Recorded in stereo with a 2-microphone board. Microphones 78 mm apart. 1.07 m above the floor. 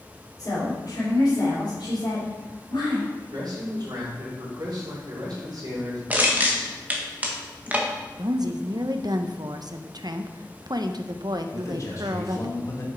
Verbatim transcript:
So, turning her sails, she said, "Why?" Reston was rapid, her cliffs like the rest of the sailors. Bonesy's nearly done for, said the tramp, pointing to the boy who lay curled up.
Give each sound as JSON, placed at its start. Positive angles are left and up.
{"t": 0.4, "sound": "a woman speaking", "side_deg": 55, "distance_m": 3.5}
{"t": 3.3, "sound": "a man speaking", "side_deg": -65, "distance_m": 2.5}
{"t": 6.1, "sound": "crushing", "side_deg": -25, "distance_m": 1.2}
{"t": 8.2, "sound": "a woman speaking", "side_deg": -60, "distance_m": 0.6}
{"t": 11.5, "sound": "a man speaking", "side_deg": 45, "distance_m": 1.9}